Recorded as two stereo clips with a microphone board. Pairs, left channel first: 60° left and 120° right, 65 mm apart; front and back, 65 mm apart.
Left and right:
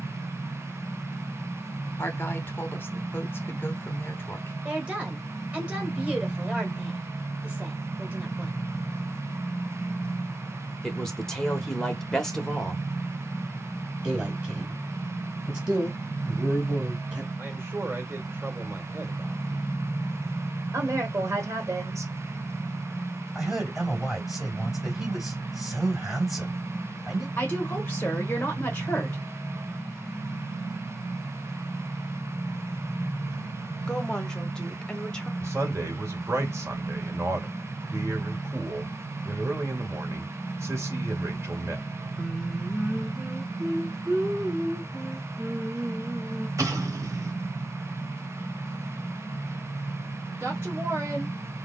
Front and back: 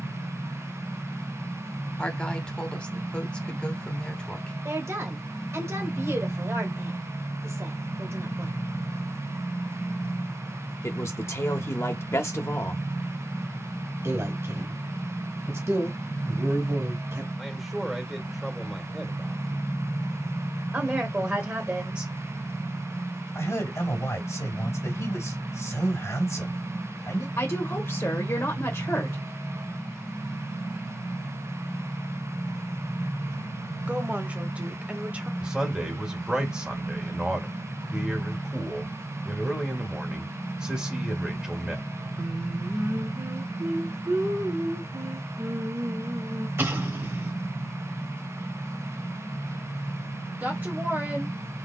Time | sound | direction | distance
2.0 | a woman speaking | 60° left | 0.9 m
4.7 | a woman speaking | 175° left | 1.7 m
10.8 | a man speaking | 15° right | 1.1 m
14.0 | a man speaking | 170° left | 1.9 m
17.4 | a man speaking | 95° right | 1.3 m
20.7 | a woman speaking | 120° right | 1.4 m
23.4 | a man speaking | 35° right | 2 m
27.4 | a woman speaking | 5° left | 1.3 m
33.9 | a woman speaking | 130° left | 0.8 m
35.4 | a man speaking | 110° right | 1.5 m
42.2 | singing | 160° left | 1.7 m
46.6 | an explosion | 140° right | 1.3 m
50.4 | a woman speaking | 150° right | 1.7 m